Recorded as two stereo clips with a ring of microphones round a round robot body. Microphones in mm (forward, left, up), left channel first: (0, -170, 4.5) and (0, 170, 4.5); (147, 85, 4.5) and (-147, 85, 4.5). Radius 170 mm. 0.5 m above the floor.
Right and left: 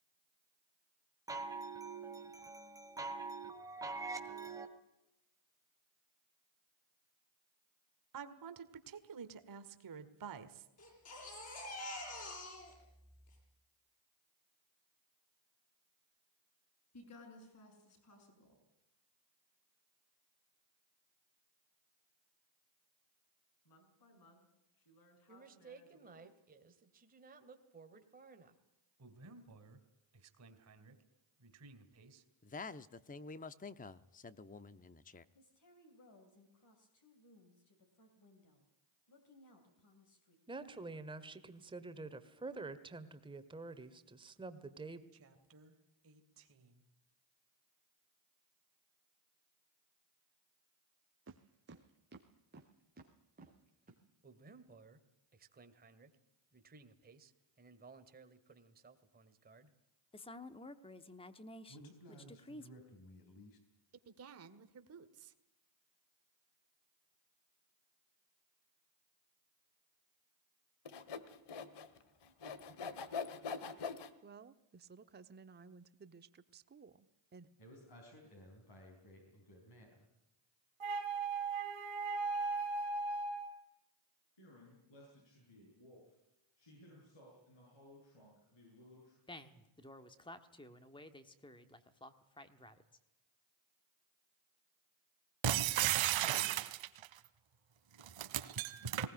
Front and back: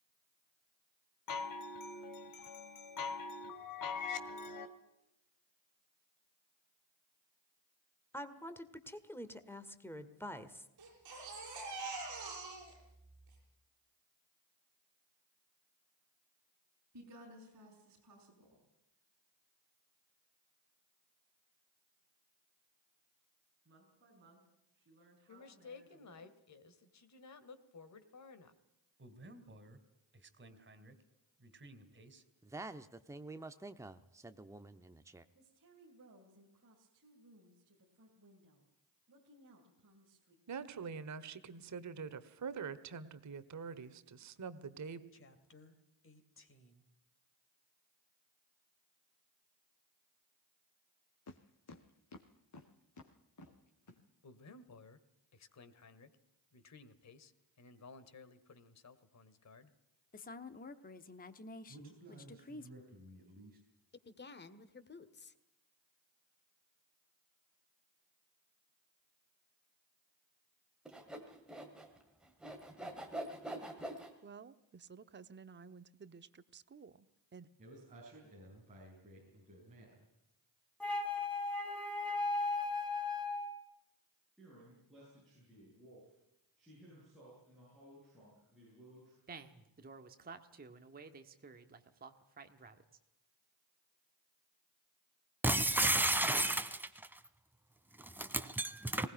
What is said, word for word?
I wanted particularly to ask your advice. Be gone as fast as possible. Month by month, she learned how Your to mistake manage in a life wolf. is that you do not look forward far enough. "A vampire!" exclaimed Heinrich, retreating a pace. "That is the thing we must think of," said the woman in the chair. Miss Terry rose and crossed two rooms to the front window, looking out upon the street. Naturally enough, she considered it a further attempt of the authorities to snub the day. Chapter eighteen. "A vampire!" exclaimed Heinrich, retreating a pace and involuntarily putting himself upon his guard. "The silent worker is imagination, which decrees." Me at least. It began with her boots. Well, this little cousin and I went to the district school, and it was ushered in by a great and good man. Fearing lest it should be a wolf, she hid herself in the hollow trunk of a willow tree. Bang! The door was clapped to, and away they scurried like a flock of frightened rabbits.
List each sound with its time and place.
1.3 s a chime: 10° left, 1.9 m
8.1 s a woman speaking: 80° left, 1.8 m
10.8 s a baby crying: 140° right, 7.5 m
16.9 s a woman speaking: 135° right, 7.5 m
23.6 s a woman speaking: 120° right, 6.5 m
25.3 s a woman speaking: 25° left, 2 m
29.0 s a man speaking: 130° left, 2.5 m
32.4 s a man speaking: 115° right, 0.7 m
35.4 s a woman speaking: 125° right, 3 m
40.5 s a woman speaking: 165° left, 1.6 m
45.1 s a woman speaking: 40° left, 3 m
51.3 s footsteps: 35° left, 1.8 m; by 54.0 s 20° left, 4 m
54.2 s a man speaking: 25° left, 1.9 m
60.1 s a woman speaking: 30° right, 0.9 m
61.7 s a man speaking: 115° right, 4 m
63.9 s a woman speaking: 50° left, 1.7 m
70.8 s sawing: 95° right, 1.5 m
74.2 s a woman speaking: 140° left, 0.9 m
77.6 s a man speaking: 110° right, 4.5 m
80.8 s a flute: 85° left, 4 m
84.4 s a man speaking: 90° right, 8 m
89.3 s a man speaking: 155° right, 1.3 m
95.4 s breaking glass: 95° left, 1.1 m